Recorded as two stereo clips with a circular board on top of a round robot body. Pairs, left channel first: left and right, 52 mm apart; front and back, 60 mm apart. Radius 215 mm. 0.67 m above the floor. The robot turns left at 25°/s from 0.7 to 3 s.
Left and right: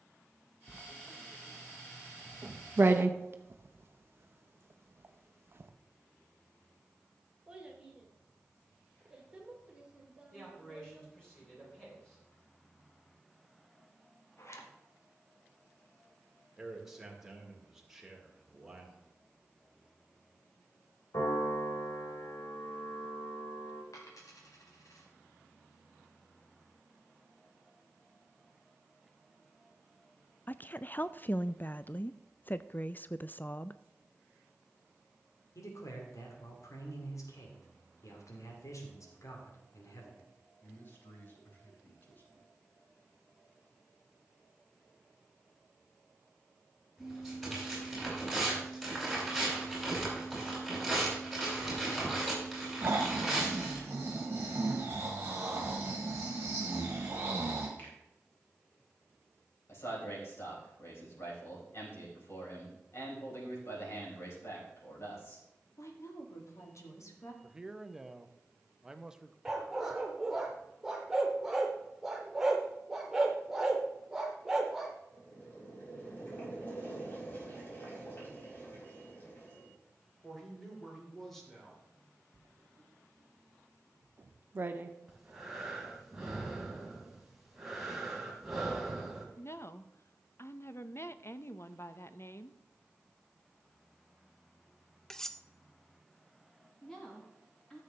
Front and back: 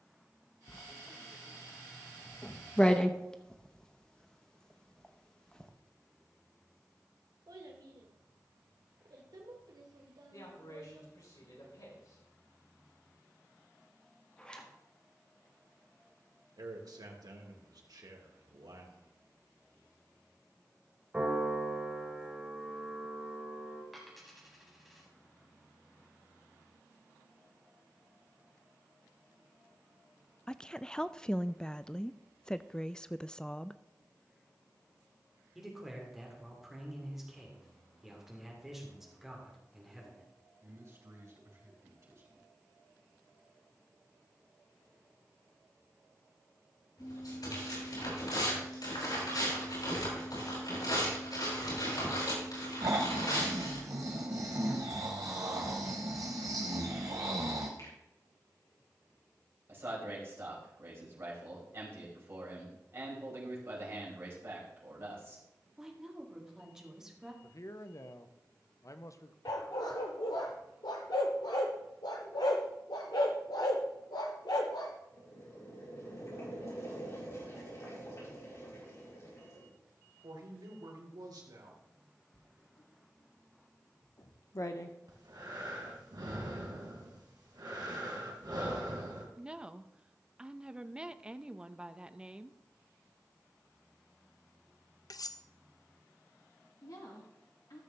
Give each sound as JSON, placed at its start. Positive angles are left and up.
{"t": 0.7, "sound": "writing", "azimuth_deg": -15, "distance_m": 1.0}
{"t": 7.5, "sound": "a child speaking", "azimuth_deg": -165, "distance_m": 1.7}
{"t": 10.3, "sound": "a man speaking", "azimuth_deg": 10, "distance_m": 3.5}
{"t": 14.4, "sound": "a zipper", "azimuth_deg": 75, "distance_m": 1.9}
{"t": 16.6, "sound": "a man speaking", "azimuth_deg": -175, "distance_m": 2.0}
{"t": 21.1, "sound": "a piano", "azimuth_deg": 105, "distance_m": 4.0}
{"t": 23.9, "sound": "a dropped coin", "azimuth_deg": 90, "distance_m": 0.8}
{"t": 30.5, "sound": "a woman speaking", "azimuth_deg": 70, "distance_m": 0.5}
{"t": 35.5, "sound": "a man speaking", "azimuth_deg": 95, "distance_m": 2.5}
{"t": 40.6, "sound": "a man speaking", "azimuth_deg": 140, "distance_m": 5.0}
{"t": 47.0, "sound": "tearing paper", "azimuth_deg": 5, "distance_m": 6.0}
{"t": 52.8, "sound": "snoring", "azimuth_deg": -145, "distance_m": 0.8}
{"t": 57.8, "sound": "a finger snap", "azimuth_deg": 35, "distance_m": 4.5}
{"t": 59.7, "sound": "a man speaking", "azimuth_deg": 125, "distance_m": 4.5}
{"t": 65.8, "sound": "a woman speaking", "azimuth_deg": 100, "distance_m": 2.5}
{"t": 67.4, "sound": "a man speaking", "azimuth_deg": -15, "distance_m": 1.0}
{"t": 69.5, "sound": "a dog barking", "azimuth_deg": -10, "distance_m": 0.6}
{"t": 75.1, "sound": "boiling", "azimuth_deg": 35, "distance_m": 6.0}
{"t": 80.2, "sound": "a woman speaking", "azimuth_deg": 175, "distance_m": 2.5}
{"t": 82.3, "sound": "writing", "azimuth_deg": -40, "distance_m": 0.7}
{"t": 85.1, "sound": "breathing", "azimuth_deg": -175, "distance_m": 2.0}
{"t": 89.4, "sound": "a woman speaking", "azimuth_deg": 105, "distance_m": 0.8}
{"t": 95.1, "sound": "cutlery clinking", "azimuth_deg": 10, "distance_m": 0.6}
{"t": 96.8, "sound": "a woman speaking", "azimuth_deg": 15, "distance_m": 1.4}